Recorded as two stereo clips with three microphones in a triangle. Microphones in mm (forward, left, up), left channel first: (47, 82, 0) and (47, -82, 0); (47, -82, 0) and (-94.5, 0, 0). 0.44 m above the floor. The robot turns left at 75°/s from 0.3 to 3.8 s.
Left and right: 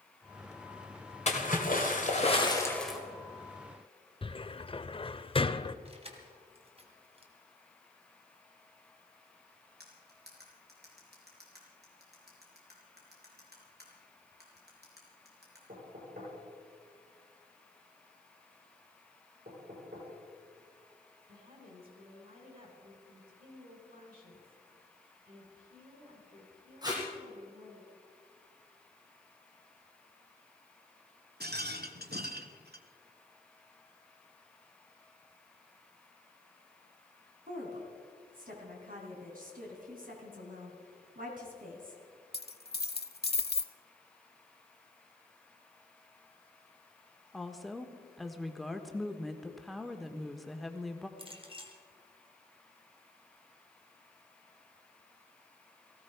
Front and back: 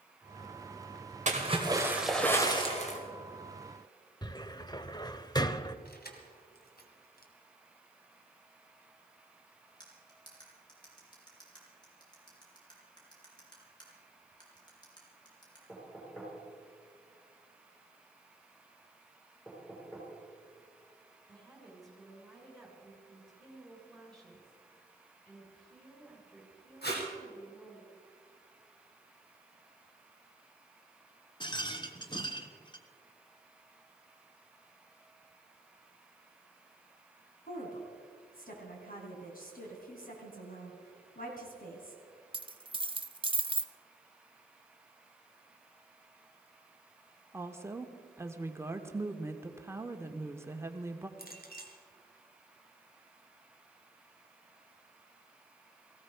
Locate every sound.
1.3 s a splash: 125° left, 2 m; by 3.0 s 10° right, 2 m
4.2 s a cupboard door: 30° left, 0.5 m
5.8 s keys jangling: 40° right, 2 m
9.8 s cutlery clinking: 95° right, 5 m
15.7 s knocking: 110° right, 6.5 m
21.3 s a woman speaking: 115° right, 5 m
26.8 s tape being pulled: 25° right, 4 m
31.4 s a rattle: 90° right, 1.0 m
37.5 s a woman speaking: 60° right, 3.5 m
42.3 s a dropped coin: 95° left, 0.7 m
47.3 s a woman speaking: straight behind, 1.0 m
51.2 s a clink: 35° right, 1.7 m